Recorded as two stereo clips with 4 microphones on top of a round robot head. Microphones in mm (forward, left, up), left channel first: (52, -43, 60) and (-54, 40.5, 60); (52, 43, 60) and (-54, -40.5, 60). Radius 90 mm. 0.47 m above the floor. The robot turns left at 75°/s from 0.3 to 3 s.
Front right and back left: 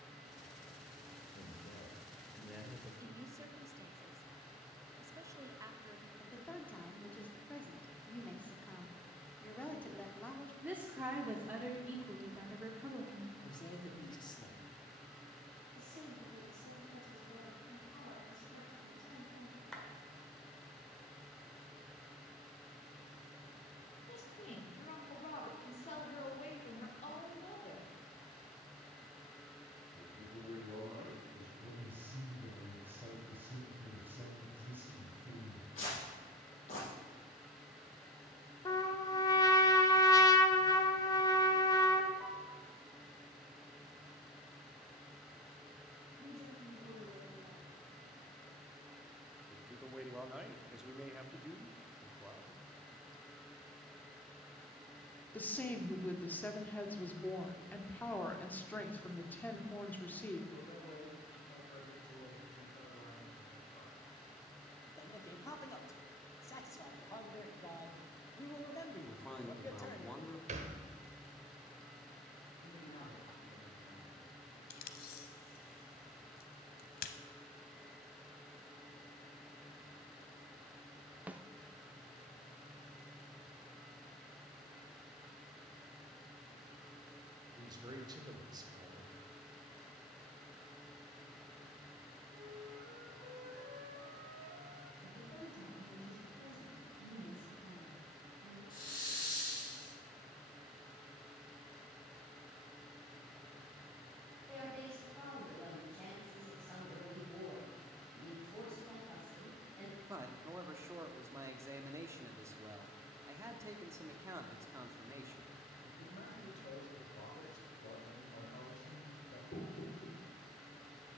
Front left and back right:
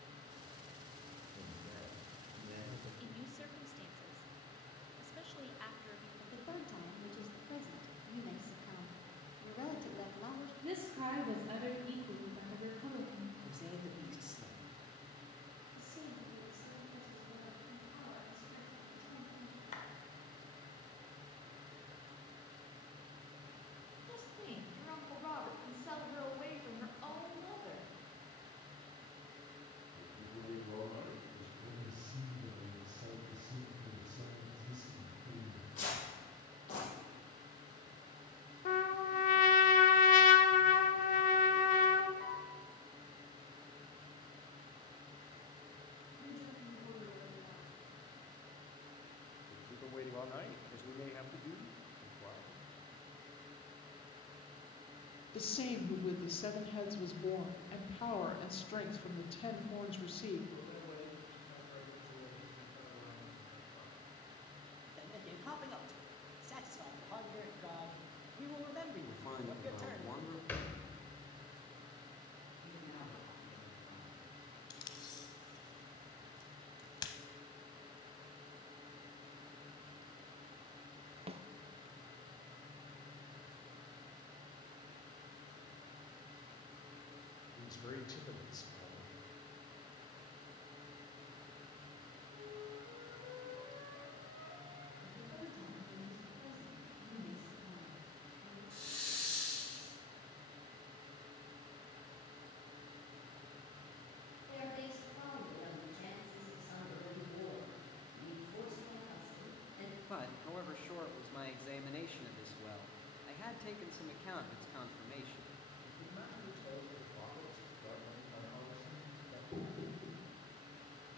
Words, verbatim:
In new circumstances, especially after The becoming third time, which is the present, means um, your relative that loud. Describe what other people would overcome. Example each step. The same with the same person who are too far and so forth. Explain further. Just think, your Uncle Robert can sell her away from her own mother. I think we'll be all right. There's plenty of sea air in the South Pacific for the San Francisco pool. How many trucking people will there be left? We'll keep them waiting all night, as we may have to do in four hours. The same who with the seven heads was born, and power and strength from the ten horns received. Go that way, keep my repertory, and then cut around in the next car. And if you happen up, that's a wonder, guy. We will remember you. We'll find when your a turn wonderful. Even now I can get it done. He was very timid, this fellow. But the third time, which is the present, means to come. And They are based probably on the chances of some early war, reinforced by custom, and But, however short was my examination of this well, I had taken some account of its conformation. Does the map here tell us what profits brought in by arson? That kind of thing?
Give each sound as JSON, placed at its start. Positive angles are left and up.
{"t": 1.4, "sound": "a man speaking", "azimuth_deg": -40, "distance_m": 1.7}
{"t": 3.0, "sound": "a woman speaking", "azimuth_deg": 125, "distance_m": 0.9}
{"t": 6.2, "sound": "a woman speaking", "azimuth_deg": 35, "distance_m": 1.2}
{"t": 10.6, "sound": "a woman speaking", "azimuth_deg": -145, "distance_m": 1.2}
{"t": 13.4, "sound": "a man speaking", "azimuth_deg": -60, "distance_m": 1.5}
{"t": 15.7, "sound": "a woman speaking", "azimuth_deg": 20, "distance_m": 5.0}
{"t": 19.7, "sound": "a clap", "azimuth_deg": 50, "distance_m": 1.8}
{"t": 24.1, "sound": "a woman speaking", "azimuth_deg": -40, "distance_m": 2.0}
{"t": 29.9, "sound": "a man speaking", "azimuth_deg": 80, "distance_m": 2.5}
{"t": 31.6, "sound": "a man speaking", "azimuth_deg": -145, "distance_m": 2.5}
{"t": 35.8, "sound": "tearing paper", "azimuth_deg": 0, "distance_m": 5.5}
{"t": 38.6, "sound": "a trumpet", "azimuth_deg": 25, "distance_m": 0.7}
{"t": 42.2, "sound": "a piano", "azimuth_deg": 50, "distance_m": 1.6}
{"t": 46.2, "sound": "a woman speaking", "azimuth_deg": 75, "distance_m": 2.5}
{"t": 49.5, "sound": "a man speaking", "azimuth_deg": 65, "distance_m": 0.9}
{"t": 55.3, "sound": "a woman speaking", "azimuth_deg": 35, "distance_m": 1.0}
{"t": 60.5, "sound": "a man speaking", "azimuth_deg": 10, "distance_m": 2.5}
{"t": 65.0, "sound": "a man speaking", "azimuth_deg": -60, "distance_m": 1.3}
{"t": 69.0, "sound": "a man speaking", "azimuth_deg": 35, "distance_m": 1.0}
{"t": 70.5, "sound": "a thud", "azimuth_deg": 115, "distance_m": 1.1}
{"t": 72.6, "sound": "a man speaking", "azimuth_deg": -5, "distance_m": 5.5}
{"t": 74.7, "sound": "tape being pulled", "azimuth_deg": -25, "distance_m": 0.6}
{"t": 81.3, "sound": "a snare drum", "azimuth_deg": -145, "distance_m": 0.5}
{"t": 87.5, "sound": "a man speaking", "azimuth_deg": 90, "distance_m": 1.6}
{"t": 92.3, "sound": "a flute", "azimuth_deg": 170, "distance_m": 2.0}
{"t": 95.0, "sound": "a woman speaking", "azimuth_deg": -80, "distance_m": 3.5}
{"t": 98.7, "sound": "a hiss", "azimuth_deg": -45, "distance_m": 4.5}
{"t": 104.5, "sound": "a woman speaking", "azimuth_deg": 45, "distance_m": 3.0}
{"t": 110.1, "sound": "a man speaking", "azimuth_deg": 105, "distance_m": 0.9}
{"t": 115.8, "sound": "a man speaking", "azimuth_deg": -20, "distance_m": 2.5}
{"t": 119.5, "sound": "knocking", "azimuth_deg": -65, "distance_m": 4.5}